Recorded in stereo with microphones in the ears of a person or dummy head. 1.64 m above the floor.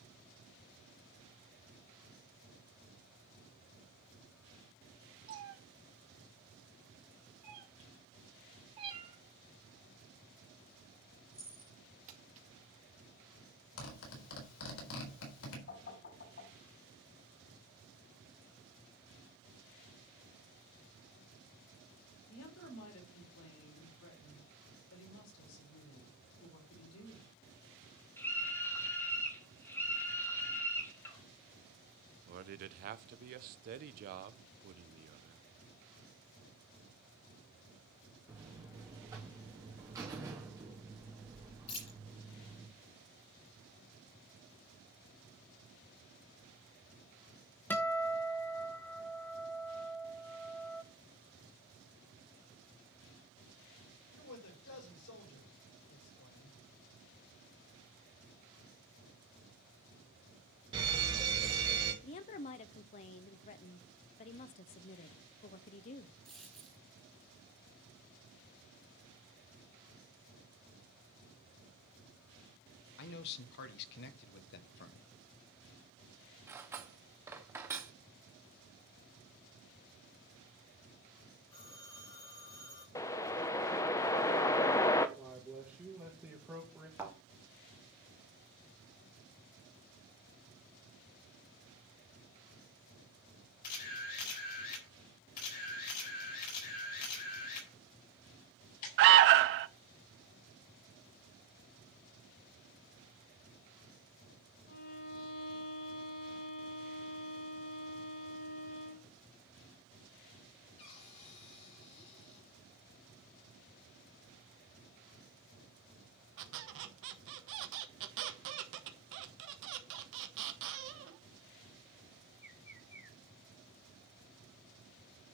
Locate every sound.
5.3 s a cat meowing: 65° right (ahead or behind), 2.5 m; by 11.7 s 25° left (ahead or behind), 1.9 m
12.1 s crumpling: 40° right (ahead or behind), 2 m
13.8 s a zipper: 75° left (ahead or behind), 4 m
15.7 s knocking: 60° left (ahead or behind), 6 m
22.3 s a woman speaking: 80° left, 5 m
28.2 s a scream: 15° left (ahead or behind), 2.5 m
32.3 s a man speaking: 50° right (ahead or behind), 0.7 m
38.3 s a buzzer: 10° right (ahead or behind), 1.0 m
41.7 s a dropped coin: 30° left (ahead or behind), 4 m
47.7 s a guitar: 10° left (ahead or behind), 0.9 m
54.1 s a man speaking: 85° left, 6 m
60.7 s a fire alarm: 25° right (ahead or behind), 2.5 m
62.0 s a woman speaking: 30° left (ahead or behind), 0.6 m
66.2 s a dropped coin: centre (ahead or behind), 2.5 m
73.0 s a man speaking: 60° left (ahead or behind), 1.1 m
76.5 s cutlery clinking: 10° right (ahead or behind), 1.3 m
81.5 s a phone ringing: 25° left (ahead or behind), 2.5 m
83.0 s a whoosh: 20° left (ahead or behind), 0.6 m
85.2 s a man speaking: 10° right (ahead or behind), 2.5 m
87.0 s a thud: 15° right (ahead or behind), 2.5 m
93.6 s a camera shutter: 50° left (ahead or behind), 4 m
99.0 s an alarm: 50° right (ahead or behind), 0.5 m
104.7 s a violin: 55° left (ahead or behind), 3.5 m
110.8 s a cupboard door: 35° left (ahead or behind), 3.5 m
116.4 s a squeak: 70° right (ahead or behind), 1.5 m
122.4 s a bird: 10° right (ahead or behind), 1.9 m